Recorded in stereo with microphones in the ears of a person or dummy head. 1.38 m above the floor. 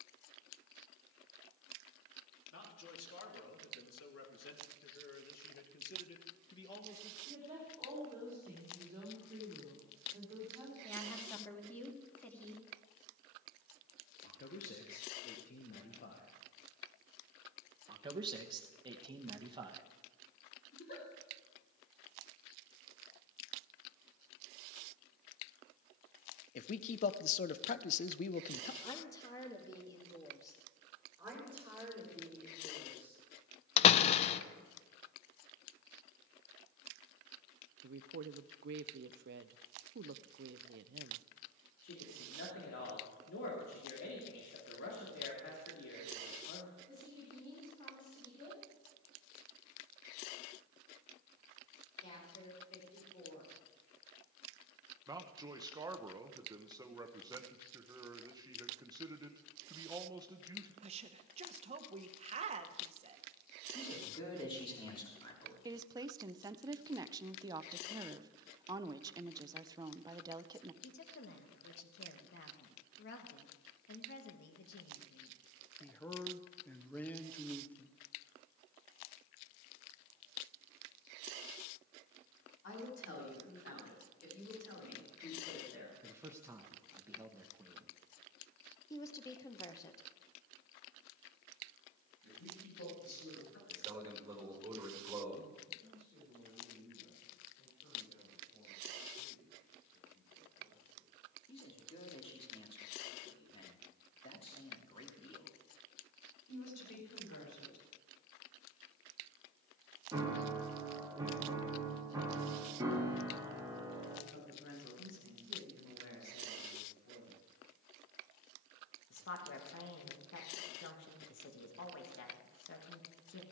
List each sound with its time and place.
2.5 s a man speaking: 85° left, 3.5 m; by 7.2 s 10° left (ahead or behind), 1.4 m
7.3 s a woman speaking: 10° right (ahead or behind), 3.5 m
10.8 s a woman speaking: 10° left (ahead or behind), 2.5 m
14.2 s a man speaking: 50° left (ahead or behind), 1.4 m
17.9 s a man speaking: 25° right (ahead or behind), 1.0 m
20.7 s a giggle: 55° left (ahead or behind), 4 m
26.6 s a man speaking: 45° left (ahead or behind), 0.7 m
28.8 s a woman speaking: 20° left (ahead or behind), 1.9 m
31.2 s a woman speaking: 5° right (ahead or behind), 6 m
33.8 s a door slam: 35° left (ahead or behind), 0.5 m
37.8 s a woman speaking: 55° right (ahead or behind), 0.5 m
41.8 s a man speaking: 70° left (ahead or behind), 2.5 m
46.9 s a woman speaking: 30° left (ahead or behind), 7.5 m
52.0 s a woman speaking: 40° left (ahead or behind), 5 m
55.1 s a man speaking: 20° right (ahead or behind), 0.9 m
60.8 s a woman speaking: 35° right (ahead or behind), 1.0 m
63.7 s a man speaking: 30° left (ahead or behind), 3.5 m
65.7 s a woman speaking: 20° right (ahead or behind), 0.6 m
70.8 s a woman speaking: 65° left (ahead or behind), 1.7 m
75.8 s a man speaking: 10° left (ahead or behind), 1.0 m
82.6 s a woman speaking: 70° left (ahead or behind), 8 m
86.0 s a man speaking: 15° right (ahead or behind), 0.9 m
88.9 s a woman speaking: 20° left (ahead or behind), 1.1 m
92.2 s a man speaking: 90° left, 8.5 m
93.7 s a man speaking: 10° right (ahead or behind), 5 m
95.8 s a man speaking: 45° left (ahead or behind), 4.5 m
101.5 s a man speaking: 35° left (ahead or behind), 2.5 m
106.5 s a woman speaking: 80° left, 6 m
110.1 s a piano: 20° right (ahead or behind), 1.6 m
114.3 s a man speaking: 85° left, 8.5 m
119.1 s a woman speaking: 75° left (ahead or behind), 1.8 m